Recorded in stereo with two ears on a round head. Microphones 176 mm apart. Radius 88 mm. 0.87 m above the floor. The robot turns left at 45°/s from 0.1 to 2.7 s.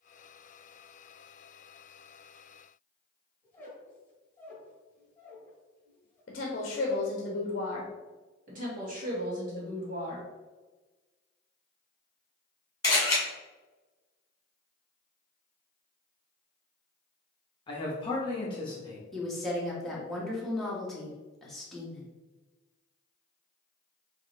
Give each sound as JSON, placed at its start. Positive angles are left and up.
{"t": 3.4, "sound": "a squeak", "side_deg": 15, "distance_m": 1.9}
{"t": 6.3, "sound": "a woman speaking", "side_deg": 45, "distance_m": 0.8}
{"t": 8.5, "sound": "a woman speaking", "side_deg": -45, "distance_m": 1.7}
{"t": 12.8, "sound": "a camera shutter", "side_deg": 20, "distance_m": 1.7}
{"t": 17.7, "sound": "a man speaking", "side_deg": 25, "distance_m": 0.8}
{"t": 19.1, "sound": "a woman speaking", "side_deg": 0, "distance_m": 1.2}